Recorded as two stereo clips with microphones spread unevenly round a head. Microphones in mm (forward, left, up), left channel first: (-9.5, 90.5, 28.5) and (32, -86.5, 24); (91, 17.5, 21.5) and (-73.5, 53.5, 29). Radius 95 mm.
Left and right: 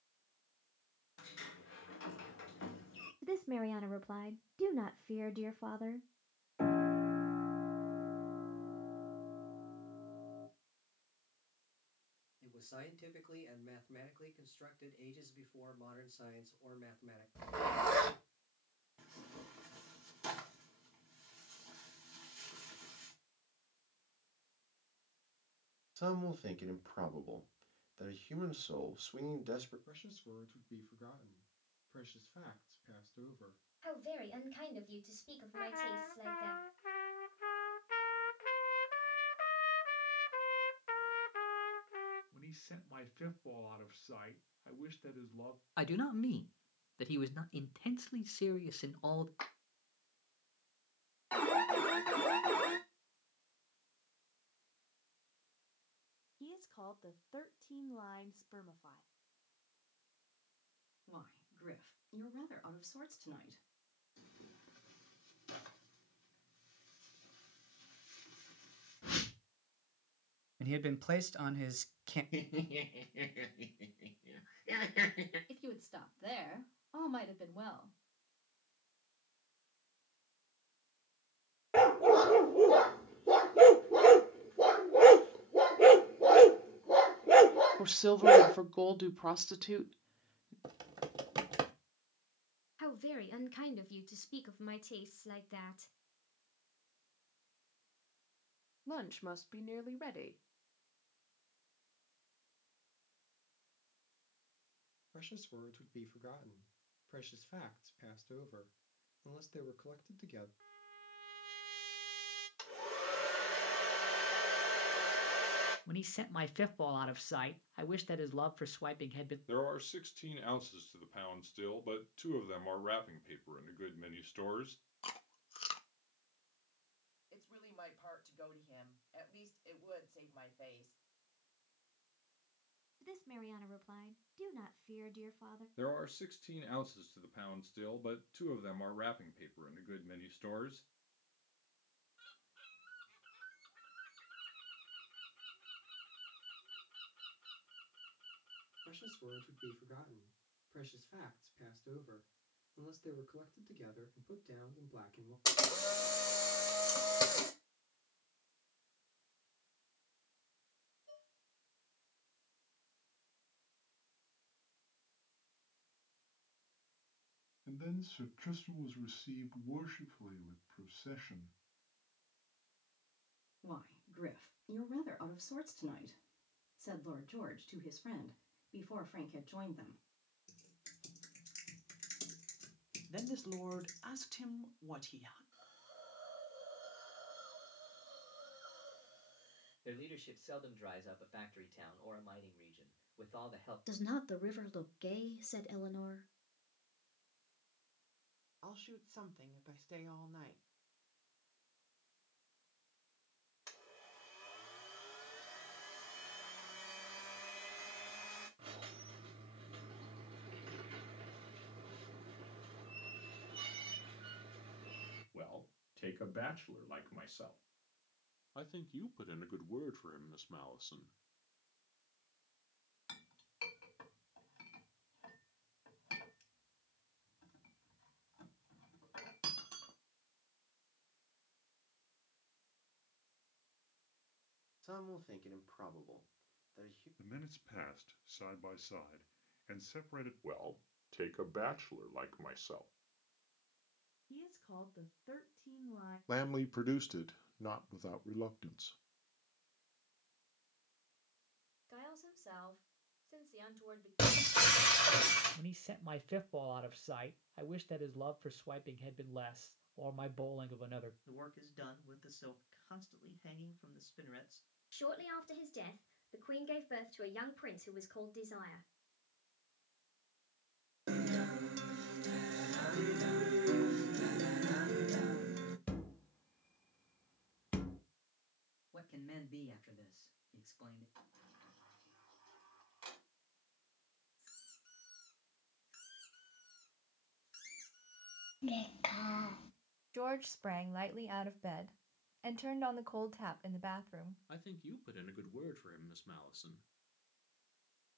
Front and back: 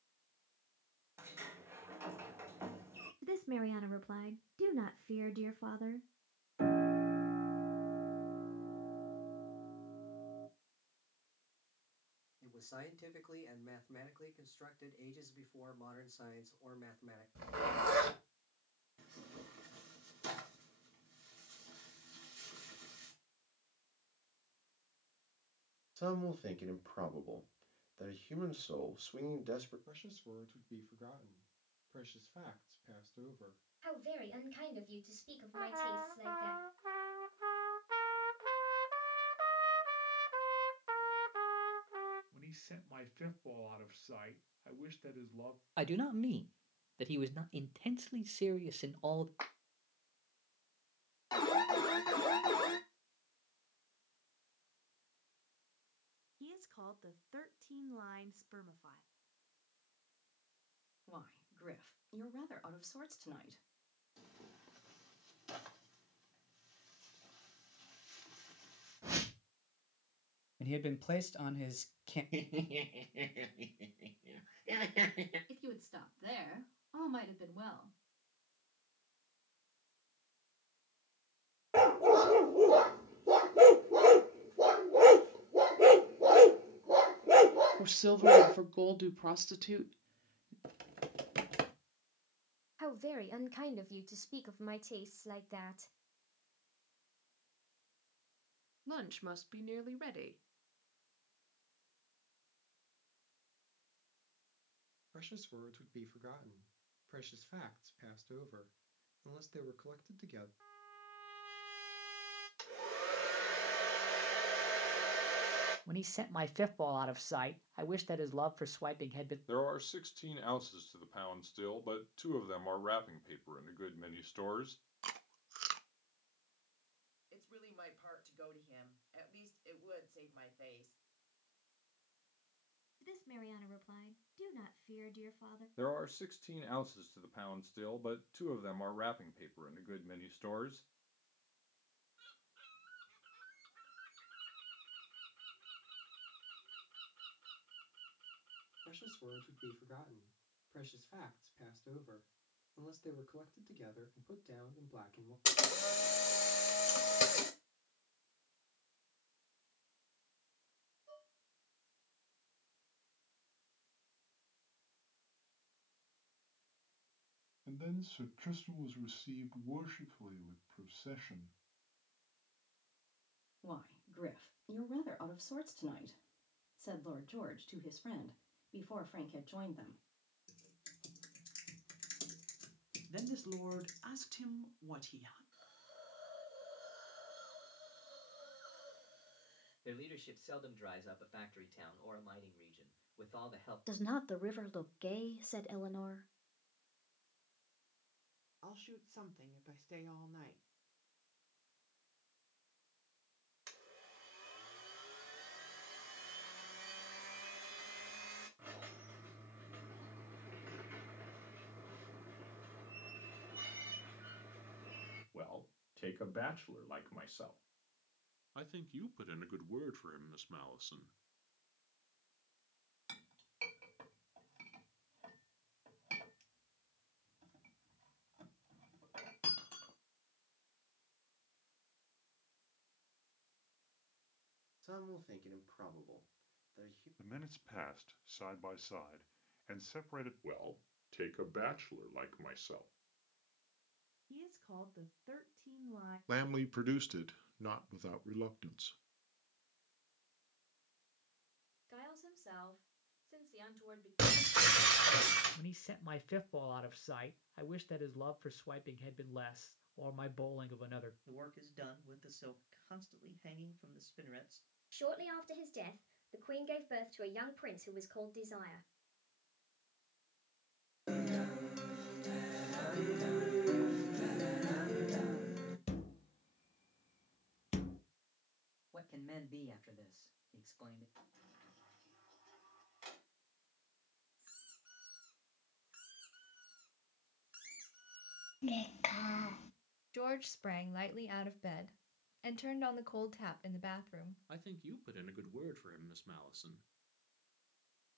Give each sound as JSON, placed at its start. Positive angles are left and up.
{"t": 1.2, "sound": "a sliding door", "azimuth_deg": 90, "distance_m": 1.0}
{"t": 3.2, "sound": "a woman speaking", "azimuth_deg": -165, "distance_m": 0.5}
{"t": 6.6, "sound": "a piano", "azimuth_deg": -175, "distance_m": 1.8}
{"t": 12.4, "sound": "a man speaking", "azimuth_deg": 60, "distance_m": 2.5}
{"t": 17.4, "sound": "a zipper", "azimuth_deg": 180, "distance_m": 3.0}
{"t": 19.0, "sound": "tearing paper", "azimuth_deg": -165, "distance_m": 2.5}
{"t": 26.0, "sound": "a man speaking", "azimuth_deg": -135, "distance_m": 1.3}
{"t": 29.9, "sound": "a man speaking", "azimuth_deg": 105, "distance_m": 1.4}
{"t": 33.8, "sound": "a woman speaking", "azimuth_deg": -175, "distance_m": 3.5}
{"t": 35.5, "sound": "a trumpet", "azimuth_deg": 110, "distance_m": 0.5}
{"t": 42.3, "sound": "a man speaking", "azimuth_deg": 140, "distance_m": 1.4}
{"t": 45.8, "sound": "a man speaking", "azimuth_deg": 115, "distance_m": 0.7}
{"t": 49.4, "sound": "a clap", "azimuth_deg": 90, "distance_m": 1.5}
{"t": 51.3, "sound": "an alarm", "azimuth_deg": 30, "distance_m": 1.0}
{"t": 56.4, "sound": "a woman speaking", "azimuth_deg": 170, "distance_m": 0.8}
{"t": 61.1, "sound": "a woman speaking", "azimuth_deg": 75, "distance_m": 2.0}
{"t": 64.2, "sound": "tearing paper", "azimuth_deg": 80, "distance_m": 2.0}
{"t": 69.0, "sound": "a whoosh", "azimuth_deg": 100, "distance_m": 1.2}
{"t": 70.6, "sound": "a man speaking", "azimuth_deg": -70, "distance_m": 0.6}
{"t": 72.3, "sound": "laughter", "azimuth_deg": 120, "distance_m": 1.0}
{"t": 75.5, "sound": "a woman speaking", "azimuth_deg": -165, "distance_m": 2.5}
{"t": 81.7, "sound": "a dog barking", "azimuth_deg": 175, "distance_m": 0.9}
{"t": 87.8, "sound": "a woman speaking", "azimuth_deg": -160, "distance_m": 0.9}
{"t": 90.6, "sound": "typing on a keyboard", "azimuth_deg": -145, "distance_m": 0.8}
{"t": 92.8, "sound": "a woman speaking", "azimuth_deg": 95, "distance_m": 0.9}
{"t": 98.9, "sound": "a woman speaking", "azimuth_deg": 180, "distance_m": 0.8}
{"t": 105.1, "sound": "a man speaking", "azimuth_deg": 155, "distance_m": 1.2}
{"t": 110.6, "sound": "a trumpet", "azimuth_deg": -110, "distance_m": 0.6}
{"t": 112.6, "sound": "a hair dryer", "azimuth_deg": -170, "distance_m": 2.5}
{"t": 115.9, "sound": "a man speaking", "azimuth_deg": 95, "distance_m": 0.7}
{"t": 119.5, "sound": "a man speaking", "azimuth_deg": 55, "distance_m": 1.1}
{"t": 125.0, "sound": "chewing", "azimuth_deg": 165, "distance_m": 0.5}
{"t": 127.3, "sound": "a woman speaking", "azimuth_deg": 175, "distance_m": 2.5}
{"t": 133.0, "sound": "a woman speaking", "azimuth_deg": 10, "distance_m": 1.2}
{"t": 135.8, "sound": "a man speaking", "azimuth_deg": 65, "distance_m": 0.7}
{"t": 142.2, "sound": "a bird", "azimuth_deg": -170, "distance_m": 1.9}
{"t": 148.8, "sound": "a man speaking", "azimuth_deg": 65, "distance_m": 2.5}
{"t": 155.4, "sound": "a camera shutter", "azimuth_deg": 35, "distance_m": 2.0}
{"t": 161.1, "sound": "dishes clattering", "azimuth_deg": 60, "distance_m": 3.0}
{"t": 167.7, "sound": "a man speaking", "azimuth_deg": 110, "distance_m": 1.8}
{"t": 173.6, "sound": "a woman speaking", "azimuth_deg": 65, "distance_m": 2.5}
{"t": 180.5, "sound": "typing on a keyboard", "azimuth_deg": 50, "distance_m": 1.9}
{"t": 183.1, "sound": "a woman speaking", "azimuth_deg": -165, "distance_m": 1.6}
{"t": 185.5, "sound": "a hiss", "azimuth_deg": -150, "distance_m": 2.5}
{"t": 189.8, "sound": "a man speaking", "azimuth_deg": 50, "distance_m": 2.5}
{"t": 193.9, "sound": "a woman speaking", "azimuth_deg": 70, "distance_m": 1.0}
{"t": 198.6, "sound": "a woman speaking", "azimuth_deg": -140, "distance_m": 1.0}
{"t": 203.7, "sound": "a blender", "azimuth_deg": 180, "distance_m": 2.0}
{"t": 208.6, "sound": "a squeak", "azimuth_deg": -125, "distance_m": 0.5}
{"t": 215.3, "sound": "a man speaking", "azimuth_deg": 70, "distance_m": 1.8}
{"t": 218.6, "sound": "a man speaking", "azimuth_deg": 175, "distance_m": 0.7}
{"t": 223.1, "sound": "a clink", "azimuth_deg": 120, "distance_m": 1.8}
{"t": 229.4, "sound": "breaking glass", "azimuth_deg": -80, "distance_m": 1.3}
{"t": 234.8, "sound": "a man speaking", "azimuth_deg": -170, "distance_m": 1.4}
{"t": 237.2, "sound": "a man speaking", "azimuth_deg": 70, "distance_m": 0.9}
{"t": 240.4, "sound": "a man speaking", "azimuth_deg": -150, "distance_m": 1.0}
{"t": 244.3, "sound": "a woman speaking", "azimuth_deg": 140, "distance_m": 0.9}
{"t": 246.3, "sound": "a man speaking", "azimuth_deg": 175, "distance_m": 0.7}
{"t": 251.9, "sound": "a woman speaking", "azimuth_deg": -150, "distance_m": 2.0}
{"t": 254.2, "sound": "breaking glass", "azimuth_deg": 165, "distance_m": 2.0}
{"t": 255.6, "sound": "a man speaking", "azimuth_deg": -15, "distance_m": 0.6}
{"t": 261.3, "sound": "a man speaking", "azimuth_deg": 130, "distance_m": 1.0}
{"t": 264.9, "sound": "a man speaking", "azimuth_deg": 135, "distance_m": 1.6}
{"t": 271.1, "sound": "a guitar", "azimuth_deg": -105, "distance_m": 0.6}
{"t": 275.9, "sound": "a thud", "azimuth_deg": 25, "distance_m": 0.8}
{"t": 278.9, "sound": "a man speaking", "azimuth_deg": 75, "distance_m": 1.8}
{"t": 281.1, "sound": "a sliding door", "azimuth_deg": -135, "distance_m": 1.8}
{"t": 284.4, "sound": "a squeak", "azimuth_deg": 90, "distance_m": 1.7}
{"t": 288.6, "sound": "a child speaking", "azimuth_deg": 40, "distance_m": 0.6}
{"t": 290.1, "sound": "a woman speaking", "azimuth_deg": 0, "distance_m": 0.8}
{"t": 294.5, "sound": "a man speaking", "azimuth_deg": 140, "distance_m": 0.9}